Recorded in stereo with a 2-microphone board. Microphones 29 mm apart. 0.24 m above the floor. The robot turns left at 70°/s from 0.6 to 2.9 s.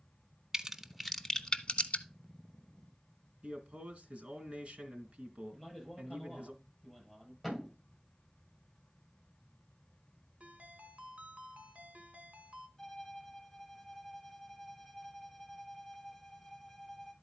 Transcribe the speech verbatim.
He opposed his own nation and people, you might as well and come even along. his own... He went on.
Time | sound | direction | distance
0.5 | a crack | 25° right (ahead or behind) | 0.8 m
3.4 | a man speaking | 50° right (ahead or behind) | 2.5 m
5.5 | a man speaking | centre (ahead or behind) | 6.5 m
7.4 | a thud | centre (ahead or behind) | 8.5 m
10.4 | a ringtone | 60° right (ahead or behind) | 1.7 m
12.8 | a violin | 15° left (ahead or behind) | 1.5 m